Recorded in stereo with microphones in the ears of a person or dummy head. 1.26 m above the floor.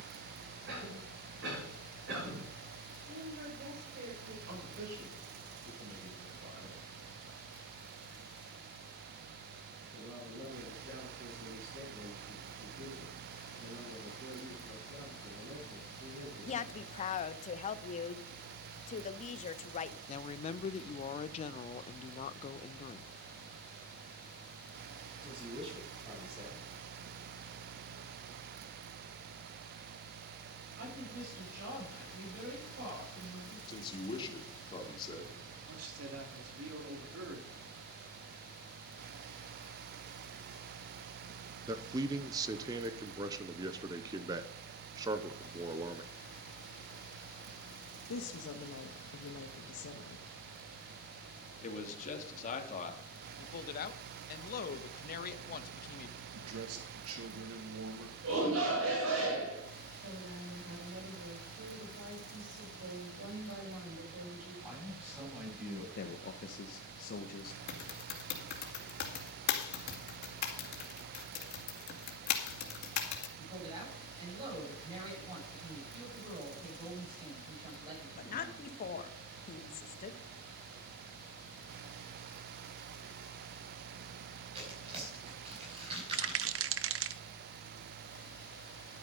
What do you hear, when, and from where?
0.7 s a cough: 60° right (ahead or behind), 9.5 m
3.1 s a woman speaking: 60° right (ahead or behind), 5 m
4.5 s a man speaking: 60° right (ahead or behind), 8 m
9.9 s a man speaking: 55° right (ahead or behind), 8 m
16.5 s a woman speaking: 35° left (ahead or behind), 0.8 m
20.1 s a woman speaking: 40° left (ahead or behind), 0.5 m
25.2 s a man speaking: 25° right (ahead or behind), 7.5 m
30.8 s a woman speaking: 55° right (ahead or behind), 7.5 m
33.7 s a man speaking: 30° left (ahead or behind), 2.5 m
35.7 s a man speaking: 90° right, 2.5 m
41.7 s a man speaking: 20° right (ahead or behind), 0.7 m
48.1 s a woman speaking: 80° left, 1.2 m
51.6 s a man speaking: 45° left (ahead or behind), 2 m
53.4 s a man speaking: 55° left (ahead or behind), 1.0 m
56.3 s a man speaking: 80° right, 1.5 m
58.2 s a shout: 80° right, 5 m
60.0 s a woman speaking: 85° right, 5 m
64.6 s a man speaking: 10° right (ahead or behind), 7.5 m
66.0 s a man speaking: 50° left (ahead or behind), 1.1 m
67.7 s typing on a keyboard: 55° left (ahead or behind), 2.5 m
73.4 s a man speaking: 25° right (ahead or behind), 7 m
78.2 s a woman speaking: 45° left (ahead or behind), 1.3 m
84.5 s tearing paper: 30° right (ahead or behind), 6.5 m
86.1 s a rattle: 70° right (ahead or behind), 0.8 m